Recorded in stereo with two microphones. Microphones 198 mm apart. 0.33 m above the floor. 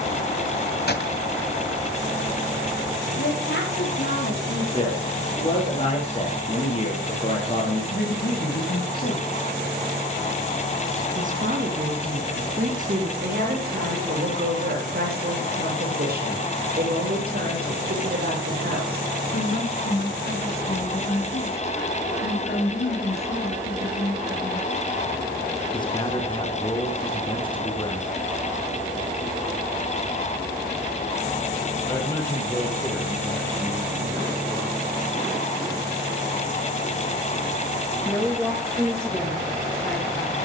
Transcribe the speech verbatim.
It was, as I have said, many years before I saw him really taken to sleep. His father gave him three teeth. They haven't time to look over a fractal composition. They only time to thinking about the house. His battered hat rolled his bent to the ground. I've mentioned Voltaire in connection with Then we walked through together.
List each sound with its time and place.
0.9 s a gunshot: 55° left (ahead or behind), 2 m
3.2 s a woman speaking: 65° left (ahead or behind), 8 m
4.7 s a man speaking: 25° left (ahead or behind), 7 m
7.9 s a man speaking: 50° left (ahead or behind), 3 m
11.2 s a woman speaking: 40° right (ahead or behind), 4.5 m
13.2 s a woman speaking: 50° right (ahead or behind), 9.5 m
19.3 s a woman speaking: 55° left (ahead or behind), 5.5 m
25.7 s a man speaking: 25° left (ahead or behind), 4 m
31.9 s a man speaking: 10° left (ahead or behind), 8.5 m
38.0 s a woman speaking: 5° left (ahead or behind), 7 m